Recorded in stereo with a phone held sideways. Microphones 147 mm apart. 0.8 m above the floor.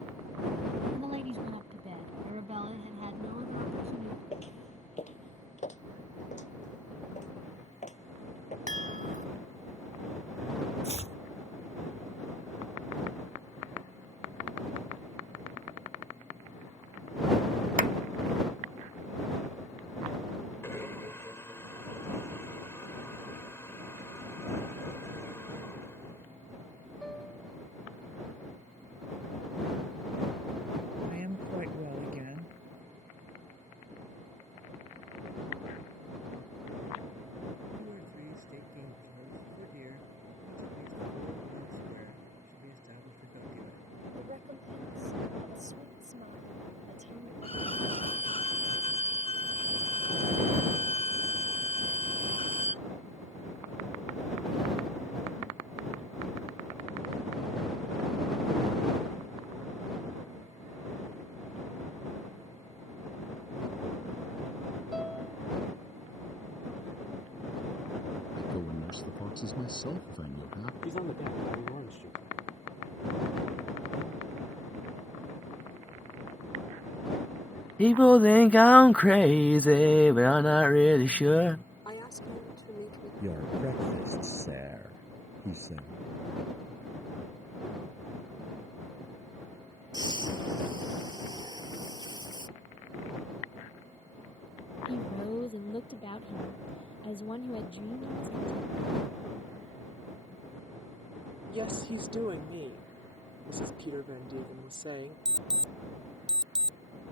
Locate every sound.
0.9 s a woman speaking: 45° right (ahead or behind); by 4.2 s 50° right (ahead or behind)
4.3 s footsteps: 50° left (ahead or behind); by 8.6 s 55° left (ahead or behind)
8.7 s a chime: 65° right (ahead or behind)
10.8 s chopping: 45° right (ahead or behind)
17.8 s a clap: 70° right (ahead or behind)
20.6 s a blender: 20° left (ahead or behind)
27.0 s a piano: 5° left (ahead or behind)
31.0 s a woman speaking: 75° right (ahead or behind)
37.8 s a man speaking: 70° right (ahead or behind)
44.1 s a woman speaking: 65° right (ahead or behind)
47.4 s a violin: 45° left (ahead or behind)
64.9 s a piano: 5° right (ahead or behind)
68.3 s a man speaking: 30° left (ahead or behind)
70.8 s a man speaking: 60° left (ahead or behind)
77.8 s singing: 10° left (ahead or behind)
81.8 s a woman speaking: 30° left (ahead or behind)
83.2 s a man speaking: 20° right (ahead or behind)
89.9 s breathing: 30° right (ahead or behind)
94.9 s a woman speaking: 40° left (ahead or behind)
101.5 s a woman speaking: 40° right (ahead or behind)
105.2 s an alarm: 5° left (ahead or behind)